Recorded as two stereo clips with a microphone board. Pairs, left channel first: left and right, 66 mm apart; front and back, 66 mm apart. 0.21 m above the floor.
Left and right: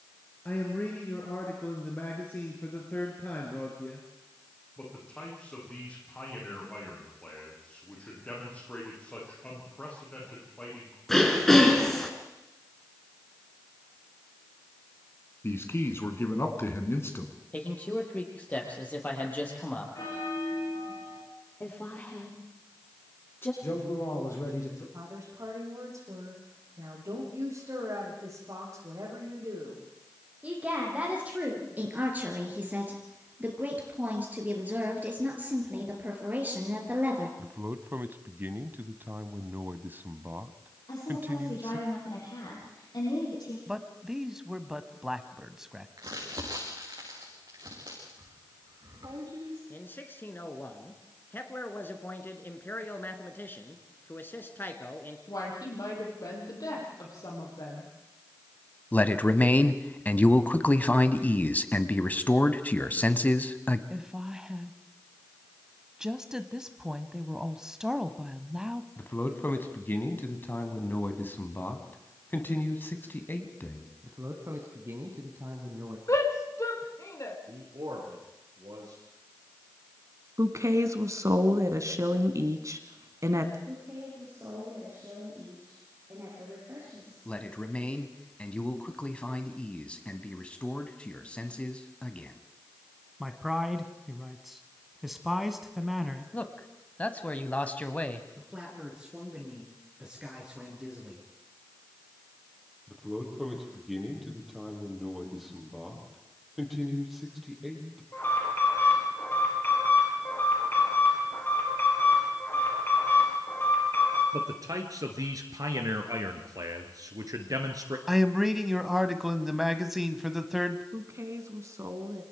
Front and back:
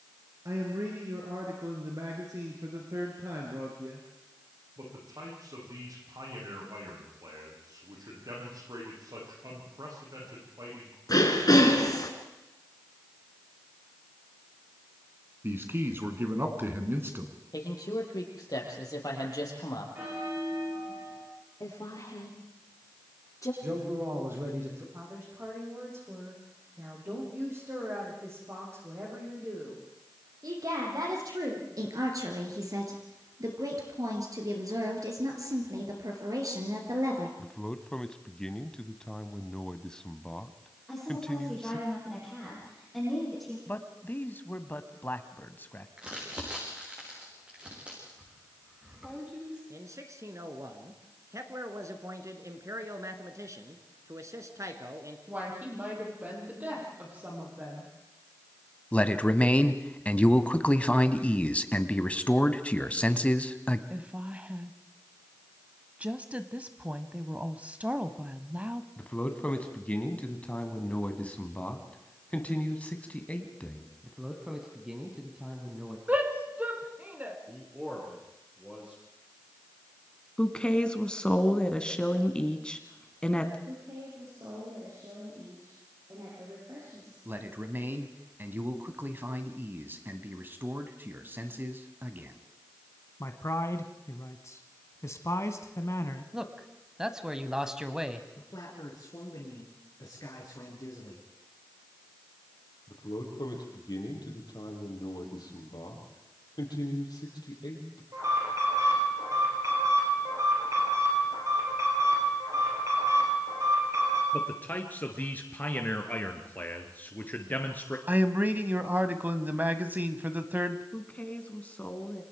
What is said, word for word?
I am reading your article in the magazine for the third time, Rodya. But the types of these pioneer ironclads, which had demonstrated such unprecedented fighting prowess. These keys were given up to him instantly. Taking two or three steps as if I had just come up. If I had just... Joe Dural was ready to... Father's parting words were, now don't you stir out of this box, whatever you do. Egad, that is true. In archery, he said, the great point to be observed is not simply the perforation of the leather. The float from its beginning to the time when Noah disembarked I saw continued... Patsy driving up in a cab, and knew that he... But these were but blackbird scratches. In sixteen oh one, Kepler was appointed imperial mathematician to assist Tycho in... Why, he might have been the death of some of them. Let it remain, and you will quickly find ease and be restored to your senses again. If I had... Just at this point, they were all startled by a loud... The float from its beginning to the time when Noah disembarked continued sixty-eight days. The float from its beginning to the time when Noah... The order was... Bouquets were sold at a shilling each, and at... Bouquets were sold at a shilling each, and at the refreshments... Let it remain, and you will quickly find ease and be restored to your senses again. My pride, he writes, despised the manner. Look, that's where you lost your way. The flat earth swung beneath, the sky swam dizzily. The float from its beginning to the time when Noah disembarked continued sixty-eight. But the types of these pioneer ironclads, which had demonstrated... I am reading your article in the magazine for the third... Bouquets were sold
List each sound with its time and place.
0.5 s a man speaking: 150° left, 3.5 m
4.8 s a man speaking: 160° left, 9.5 m
11.1 s throat clearing: 5° left, 3 m
15.4 s a man speaking: 135° left, 2.5 m
17.5 s a man speaking: 25° left, 5 m
19.9 s a bell: 125° left, 8.5 m
21.6 s a woman speaking: 35° left, 9 m
23.6 s a man speaking: 130° left, 7.5 m
24.9 s a woman speaking: 130° right, 9.5 m
30.4 s a woman speaking: 160° right, 7.5 m
31.8 s a woman speaking: 150° right, 4 m
37.4 s a man speaking: 70° right, 1.0 m
40.9 s a woman speaking: 90° left, 9 m
43.7 s a man speaking: 15° right, 1.2 m
46.0 s crumpling: 110° right, 7 m
49.7 s a man speaking: 145° left, 2 m
55.3 s a woman speaking: 115° left, 8 m
58.9 s a man speaking: 50° left, 1.1 m
63.9 s a woman speaking: 155° right, 1.0 m
69.0 s a man speaking: 55° left, 1.8 m
74.0 s a man speaking: 105° right, 2 m
76.1 s a shout: 120° left, 2.5 m
77.5 s a man speaking: 105° right, 6 m
80.4 s a woman speaking: 75° right, 1.8 m
83.7 s a woman speaking: 145° right, 8.5 m
87.2 s a man speaking: 150° left, 1.5 m
93.2 s a man speaking: 5° right, 1.3 m
96.3 s a man speaking: 115° left, 1.4 m
98.4 s a man speaking: 10° right, 4 m
102.9 s a man speaking: straight ahead, 6 m
108.1 s an alarm: 145° left, 7 m
114.3 s a man speaking: 65° right, 3 m
118.1 s a man speaking: 170° right, 1.3 m
120.9 s a woman speaking: 65° right, 2 m